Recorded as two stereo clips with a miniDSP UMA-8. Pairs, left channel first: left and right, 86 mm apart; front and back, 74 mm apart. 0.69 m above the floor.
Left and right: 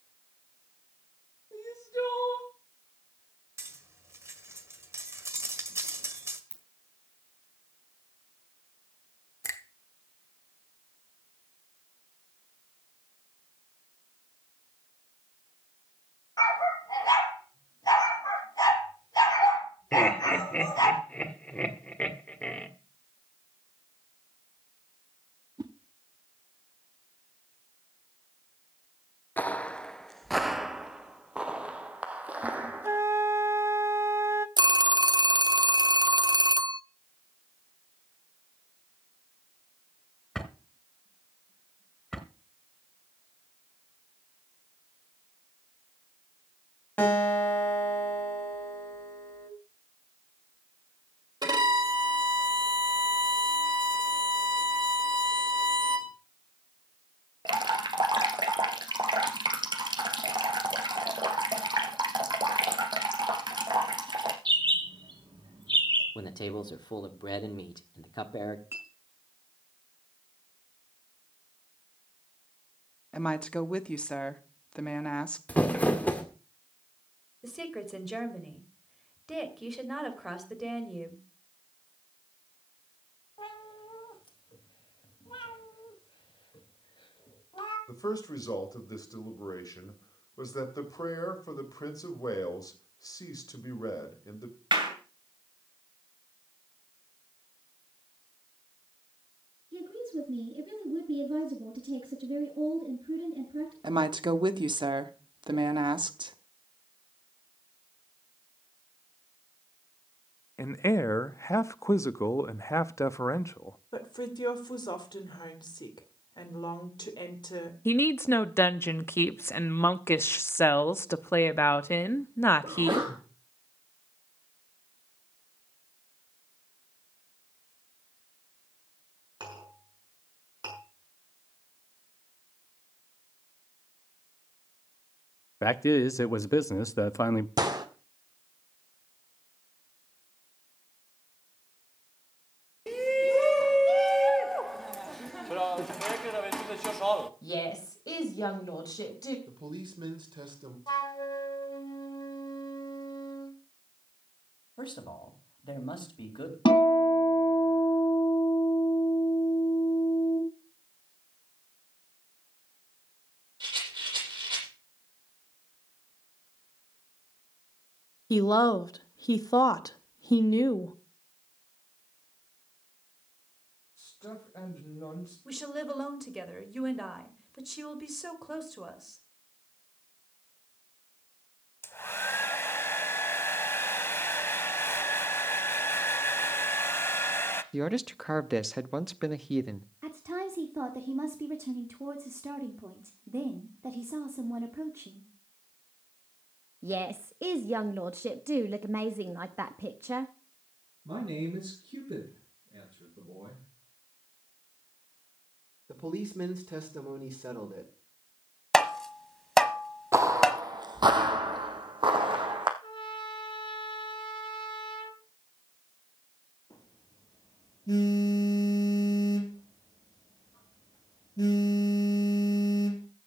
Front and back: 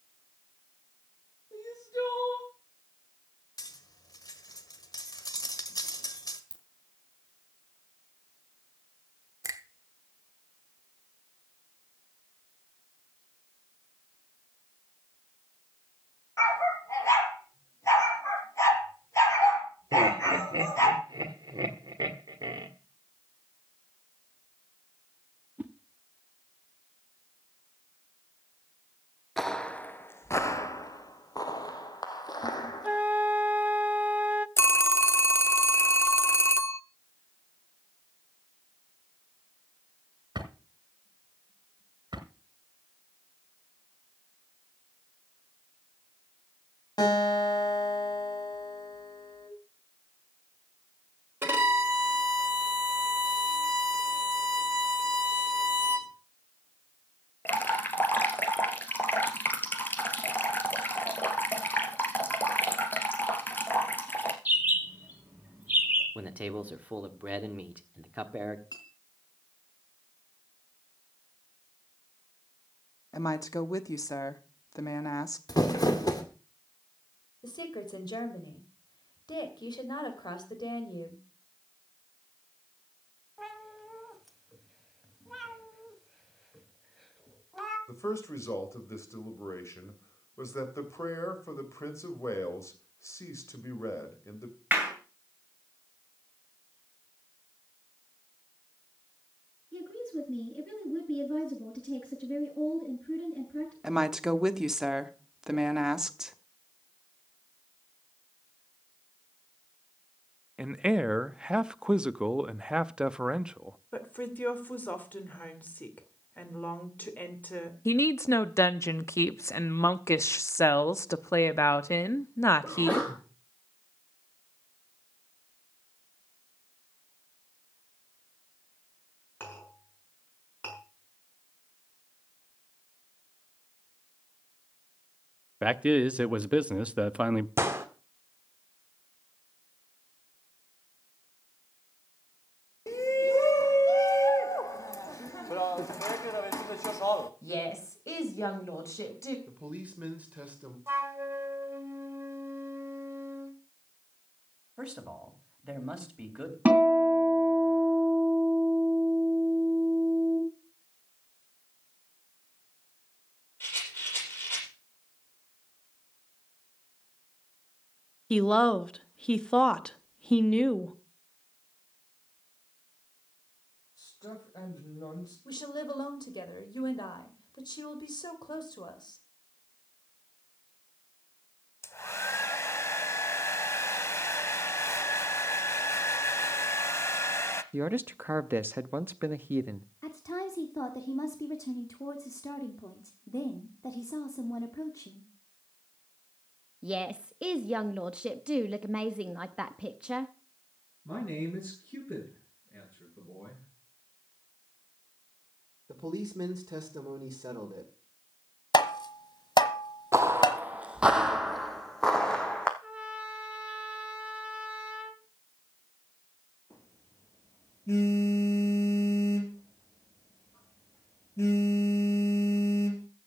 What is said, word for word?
Please don't. When the tables are full of bread and meat, and the cupbearer... Am I to go with you, sir? The man asked. The secret's in Germany. Dick, you should not have crossed the Danube. The first result of this deliberation was that the prayer for the Prince of Wales ceased to be read in the... He agrees with me. It really would be advisable to take such a very old and prudent and practical... Am I to go with you, sir? The man asked. An air half quizzical and half deferential. But Frithjof was often homesick and longed to enter... He needs no dungeon keeps and monkish cells to play about in, not he. Fact is, it was business that finally... Yes, is young lordship do... The policeman's testimony. First of all, there must be good... He loved, he thought, he knew. Stuff and nonsense. We shall live alone together, you and I, but she will be so close to us. The artist who carved this had once been a heathen. At times he thought that he must be returning towards his starting point, then that he saw someone approaching. Yes, is young lordship do look amazing like that picture? My name is Cupid, answered the boy. The policeman's testimony settled it. Mm. Mm.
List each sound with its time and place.
1.5 s crying: 40° left, 3.5 m
3.6 s cutlery clinking: 30° right, 1.6 m
6.5 s a ringtone: 20° right, 3 m
9.4 s a finger snap: 140° left, 1.1 m
16.4 s a dog barking: 50° left, 5.5 m
19.9 s laughter: 165° left, 1.7 m
25.6 s a whoosh: 115° right, 0.9 m
29.4 s footsteps: 85° left, 0.6 m; by 33.0 s 20° right, 1.9 m
32.8 s a flute: 120° right, 0.6 m
34.6 s a phone ringing: 55° right, 0.6 m
40.4 s a drawer: 175° left, 1.9 m
47.0 s a guitar: 20° left, 5.5 m
51.4 s a violin: 120° right, 3 m
57.5 s dripping: 65° right, 2.0 m
64.5 s a bird: 105° right, 7.5 m
66.2 s a man speaking: 115° left, 1.4 m
68.7 s a clink: 30° right, 4 m
73.1 s a woman speaking: 15° left, 1.0 m
75.5 s crumpling: 20° left, 2 m
77.4 s a woman speaking: straight ahead, 3 m
83.4 s a cat meowing: 90° left, 2 m
87.9 s a man speaking: 50° left, 3 m
94.7 s a clap: 110° right, 7.5 m
99.7 s a woman speaking: 75° right, 8.5 m
103.8 s a woman speaking: 95° right, 1.1 m
110.6 s a man speaking: 110° left, 0.6 m
113.9 s a woman speaking: 65° left, 2.5 m
117.8 s a woman speaking: 35° left, 0.7 m
122.6 s a sneeze: 70° right, 3.5 m
129.4 s a clink: 60° right, 6 m
135.6 s a man speaking: 115° left, 0.6 m
137.6 s a gunshot: 125° right, 1.4 m
142.9 s a shout: 5° left, 1.4 m
147.4 s a woman speaking: 50° left, 4.5 m
149.5 s a man speaking: 110° right, 3 m
150.9 s a flute: 125° left, 1.2 m
154.8 s a man speaking: 100° left, 3 m
156.7 s a guitar: 110° left, 3.5 m
163.6 s a rattle: 60° right, 7.5 m
168.3 s a woman speaking: 75° left, 0.8 m
174.0 s a man speaking: 35° left, 4.5 m
175.4 s a woman speaking: straight ahead, 2.5 m
181.8 s a hair dryer: 40° left, 0.7 m
187.7 s a man speaking: 175° right, 0.5 m
190.0 s a woman speaking: 35° right, 1.6 m
196.8 s a woman speaking: 115° right, 0.8 m
201.1 s a man speaking: 75° right, 8.5 m
205.9 s a man speaking: 135° right, 2.0 m
208.7 s tapping: 5° left, 1.3 m
210.1 s footsteps: 140° right, 1.1 m; by 212.7 s 75° right, 2 m
212.8 s a trumpet: 105° left, 4 m
216.7 s a phone buzzing: 50° left, 2.5 m